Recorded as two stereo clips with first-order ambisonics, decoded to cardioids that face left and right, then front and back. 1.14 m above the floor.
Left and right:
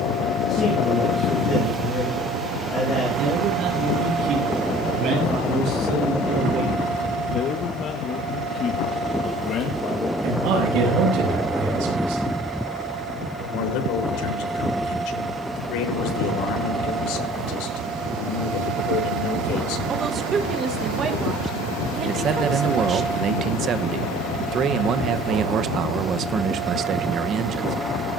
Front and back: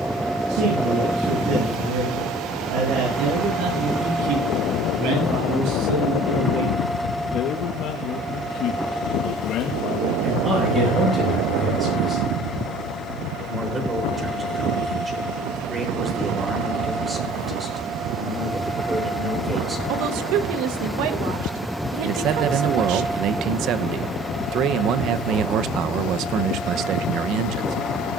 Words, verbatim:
singolo studente ed è una multitudine, grandfather, son, and wait. Everybody multitudine, grandfather, and I get home to their answers. More liberal in terms of comprehension. Great was the alarm of every scientist. Although scrupulously whitewashed, it is said that in the world in eighteen seventy, three and one half million horsepower was furnished by stationary engines.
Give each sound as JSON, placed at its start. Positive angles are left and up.
{"t": 0.5, "sound": "a man speaking", "azimuth_deg": 155, "distance_m": 8.0}
{"t": 3.2, "sound": "a man speaking", "azimuth_deg": -145, "distance_m": 9.5}
{"t": 7.3, "sound": "a man speaking", "azimuth_deg": 35, "distance_m": 1.5}
{"t": 10.2, "sound": "a man speaking", "azimuth_deg": -115, "distance_m": 8.0}
{"t": 13.4, "sound": "a man speaking", "azimuth_deg": 105, "distance_m": 4.0}
{"t": 19.9, "sound": "a woman speaking", "azimuth_deg": -155, "distance_m": 1.5}
{"t": 22.0, "sound": "a man speaking", "azimuth_deg": -140, "distance_m": 0.9}